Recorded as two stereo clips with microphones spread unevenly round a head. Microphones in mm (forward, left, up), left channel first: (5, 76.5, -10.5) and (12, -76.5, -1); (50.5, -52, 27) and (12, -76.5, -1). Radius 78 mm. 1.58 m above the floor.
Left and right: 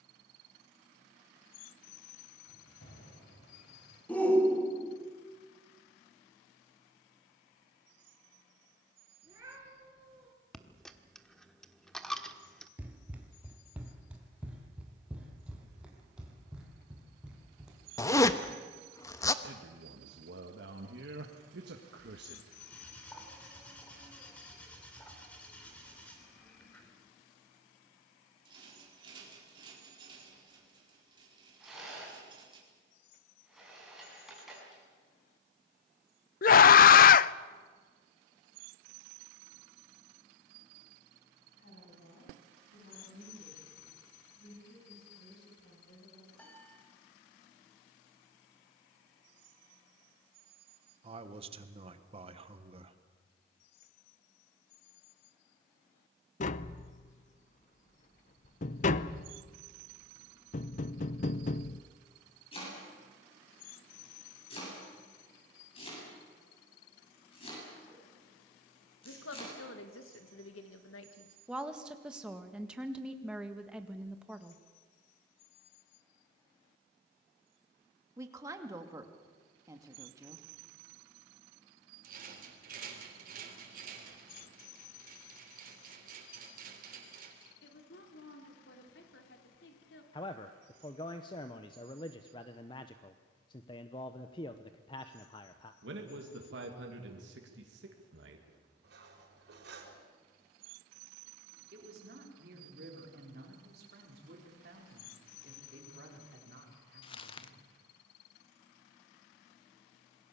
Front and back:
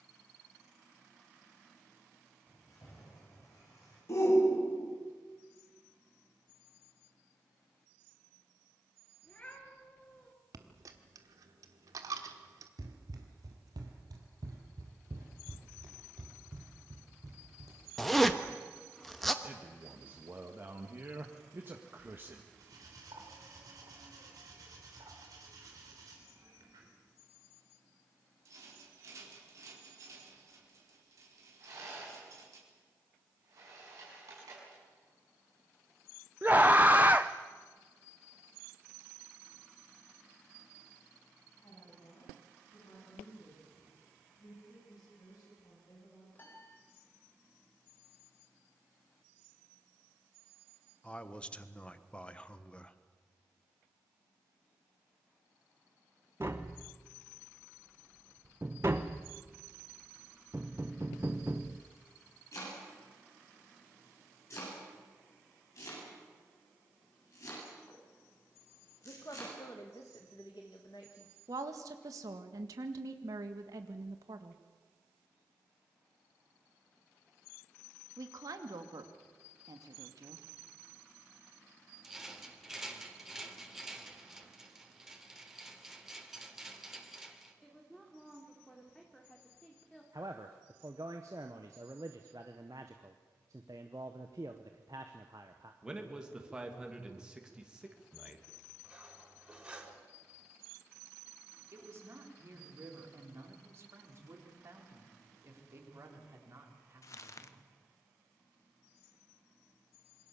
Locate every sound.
2.5 s keys jangling: 80° left, 7 m; by 4.0 s 70° left, 7.5 m
4.1 s a shout: 10° left, 3 m
9.2 s a cat meowing: 15° right, 6 m
10.5 s a dropped coin: straight behind, 1.3 m
12.8 s running footsteps: 160° right, 2 m; by 17.8 s 170° right, 4.5 m
18.0 s a zipper: 30° left, 1.0 m
19.4 s a man speaking: 95° right, 1.7 m
22.6 s cutlery clinking: 175° left, 3.5 m
28.4 s a rattle: 150° right, 4.5 m
31.6 s a rattle: 175° right, 7 m
36.4 s a scream: 115° left, 0.5 m
41.6 s a woman speaking: 65° left, 9 m
46.4 s a piano: 10° left, 3.5 m
51.0 s a man speaking: 35° right, 1.4 m
56.4 s tapping: 125° left, 0.7 m
62.5 s chopping: 35° left, 8.5 m
69.0 s a woman speaking: 100° left, 2 m
71.5 s a woman speaking: 170° right, 1.7 m
78.2 s a woman speaking: 160° right, 2 m
82.0 s a rattle: 55° right, 3.5 m
87.6 s a woman speaking: 110° left, 3.5 m
90.1 s a man speaking: 155° left, 0.9 m
95.8 s a man speaking: 75° right, 2.5 m
98.8 s cutlery clinking: 75° right, 4.5 m
101.7 s a woman speaking: 120° right, 5 m
107.0 s crumpling: 35° left, 1.1 m